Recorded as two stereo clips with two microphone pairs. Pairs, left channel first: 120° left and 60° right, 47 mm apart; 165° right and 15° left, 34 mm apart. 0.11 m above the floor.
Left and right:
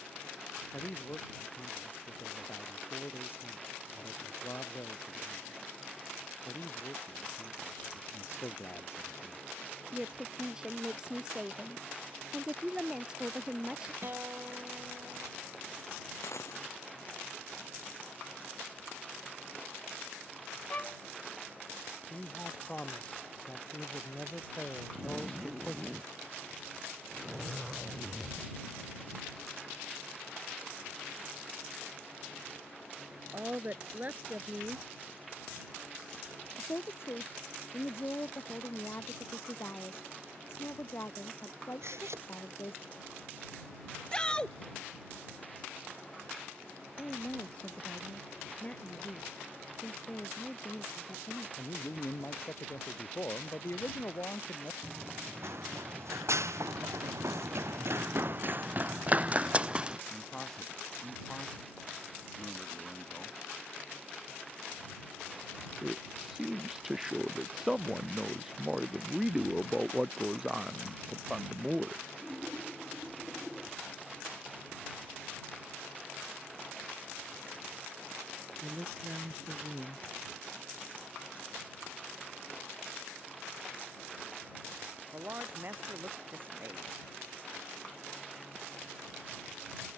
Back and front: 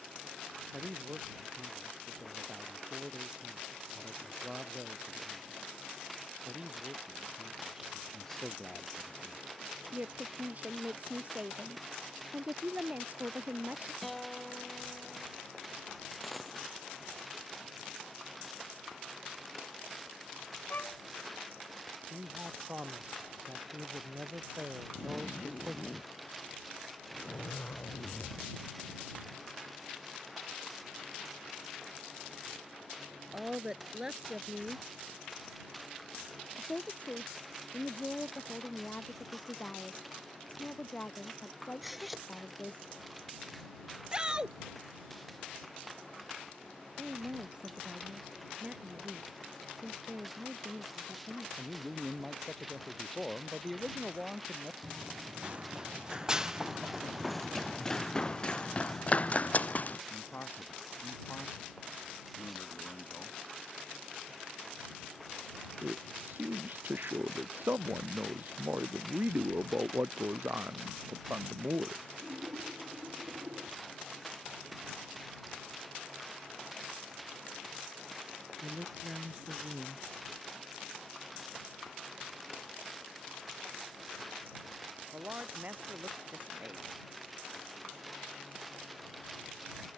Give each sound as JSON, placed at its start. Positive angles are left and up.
{"t": 0.7, "sound": "a man speaking", "azimuth_deg": 65}
{"t": 6.5, "sound": "a man speaking", "azimuth_deg": 75}
{"t": 8.1, "sound": "a man speaking", "azimuth_deg": 115}
{"t": 9.9, "sound": "a woman speaking", "azimuth_deg": 5}
{"t": 14.0, "sound": "a guitar", "azimuth_deg": -85}
{"t": 16.2, "sound": "a dropped coin", "azimuth_deg": 105}
{"t": 20.7, "sound": "a violin", "azimuth_deg": 175}
{"t": 22.1, "sound": "a man speaking", "azimuth_deg": 50}
{"t": 24.9, "sound": "a zipper", "azimuth_deg": -150}
{"t": 33.3, "sound": "a woman speaking", "azimuth_deg": -45}
{"t": 36.6, "sound": "a woman speaking", "azimuth_deg": 150}
{"t": 41.8, "sound": "cutlery clinking", "azimuth_deg": -75}
{"t": 44.1, "sound": "a shout", "azimuth_deg": 55}
{"t": 47.0, "sound": "a woman speaking", "azimuth_deg": 65}
{"t": 51.6, "sound": "a man speaking", "azimuth_deg": 110}
{"t": 54.8, "sound": "running footsteps", "azimuth_deg": -35}
{"t": 60.1, "sound": "a man speaking", "azimuth_deg": -165}
{"t": 65.8, "sound": "a man speaking", "azimuth_deg": 15}
{"t": 72.2, "sound": "a splash", "azimuth_deg": 25}
{"t": 78.6, "sound": "a woman speaking", "azimuth_deg": -10}
{"t": 85.1, "sound": "a man speaking", "azimuth_deg": -20}